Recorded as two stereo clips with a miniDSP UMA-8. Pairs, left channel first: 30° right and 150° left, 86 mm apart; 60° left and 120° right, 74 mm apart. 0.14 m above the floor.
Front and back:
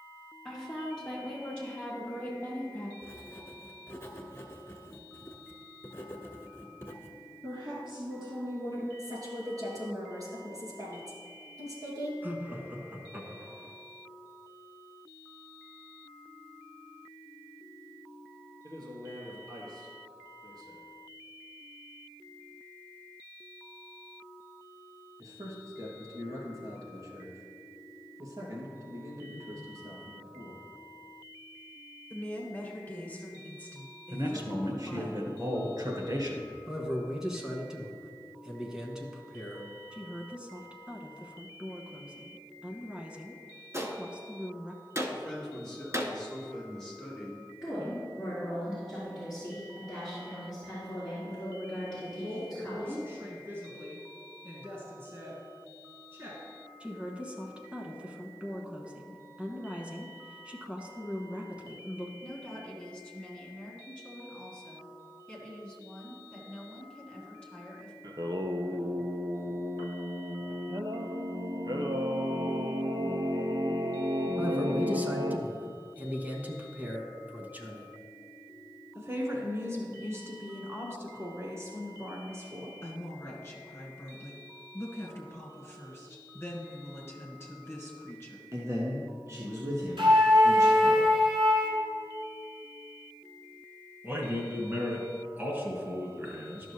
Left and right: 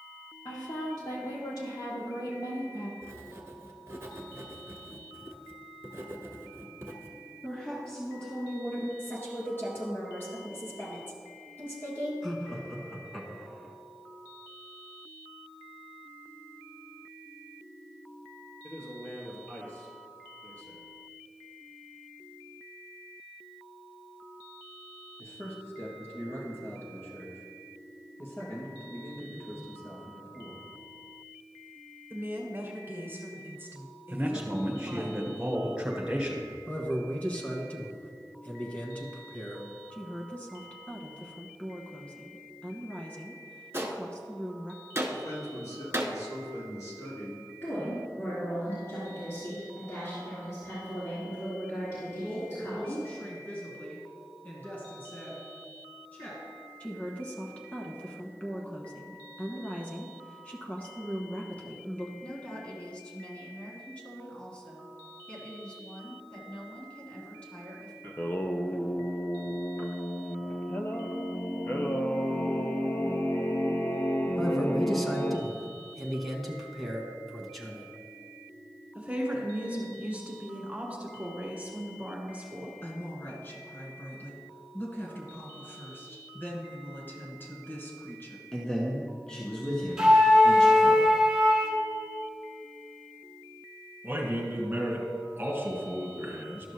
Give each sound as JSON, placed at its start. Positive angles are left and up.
{"t": 0.5, "sound": "a woman speaking", "azimuth_deg": 55, "distance_m": 2.5}
{"t": 3.0, "sound": "writing", "azimuth_deg": -80, "distance_m": 1.1}
{"t": 7.4, "sound": "a woman speaking", "azimuth_deg": 135, "distance_m": 2.5}
{"t": 9.0, "sound": "a woman speaking", "azimuth_deg": 115, "distance_m": 2.5}
{"t": 12.2, "sound": "laughter", "azimuth_deg": 140, "distance_m": 1.1}
{"t": 18.6, "sound": "a man speaking", "azimuth_deg": 125, "distance_m": 2.5}
{"t": 25.2, "sound": "a man speaking", "azimuth_deg": 110, "distance_m": 3.0}
{"t": 32.1, "sound": "a woman speaking", "azimuth_deg": -85, "distance_m": 1.6}
{"t": 34.1, "sound": "a man speaking", "azimuth_deg": 165, "distance_m": 1.8}
{"t": 36.7, "sound": "a man speaking", "azimuth_deg": 80, "distance_m": 1.2}
{"t": 39.9, "sound": "a woman speaking", "azimuth_deg": 95, "distance_m": 1.1}
{"t": 43.7, "sound": "a gunshot", "azimuth_deg": -165, "distance_m": 0.8}
{"t": 45.1, "sound": "a man speaking", "azimuth_deg": 50, "distance_m": 3.0}
{"t": 47.6, "sound": "a woman speaking", "azimuth_deg": 55, "distance_m": 2.5}
{"t": 52.2, "sound": "a woman speaking", "azimuth_deg": 110, "distance_m": 1.6}
{"t": 56.8, "sound": "a woman speaking", "azimuth_deg": 100, "distance_m": 1.1}
{"t": 62.2, "sound": "a woman speaking", "azimuth_deg": 25, "distance_m": 1.6}
{"t": 68.0, "sound": "singing", "azimuth_deg": 120, "distance_m": 0.6}
{"t": 74.4, "sound": "a man speaking", "azimuth_deg": 145, "distance_m": 1.1}
{"t": 79.0, "sound": "a woman speaking", "azimuth_deg": 180, "distance_m": 1.5}
{"t": 82.8, "sound": "a woman speaking", "azimuth_deg": 15, "distance_m": 2.0}
{"t": 88.5, "sound": "a man speaking", "azimuth_deg": 135, "distance_m": 1.2}
{"t": 90.0, "sound": "a flute", "azimuth_deg": 160, "distance_m": 1.3}
{"t": 94.0, "sound": "a man speaking", "azimuth_deg": -155, "distance_m": 1.7}